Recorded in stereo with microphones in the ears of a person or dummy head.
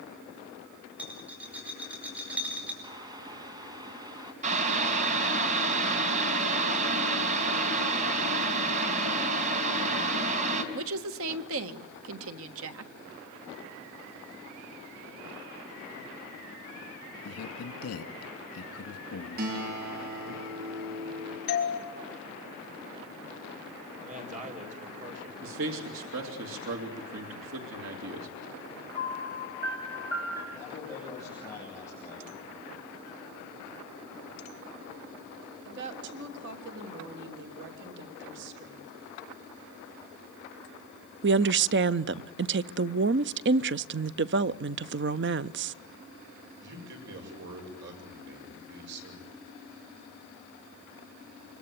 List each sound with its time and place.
1.0 s a rattle: 5° right (ahead or behind), 7 m
2.8 s an explosion: 25° right (ahead or behind), 3.5 m
4.4 s boiling: 45° right (ahead or behind), 3.5 m
10.7 s a woman speaking: 80° right, 1.6 m
17.2 s a man speaking: 85° left, 2 m
19.4 s a guitar: 55° right (ahead or behind), 7.5 m
21.5 s a doorbell: 55° left (ahead or behind), 5.5 m
24.0 s a man speaking: 45° right (ahead or behind), 4.5 m
25.4 s a man speaking: 75° right (ahead or behind), 2.5 m
28.9 s a piano: 15° right (ahead or behind), 9 m
30.5 s a man speaking: 15° left (ahead or behind), 9 m
35.6 s a woman speaking: 70° right (ahead or behind), 3 m
41.2 s a woman speaking: 55° right (ahead or behind), 0.5 m
46.6 s a man speaking: 65° right (ahead or behind), 6 m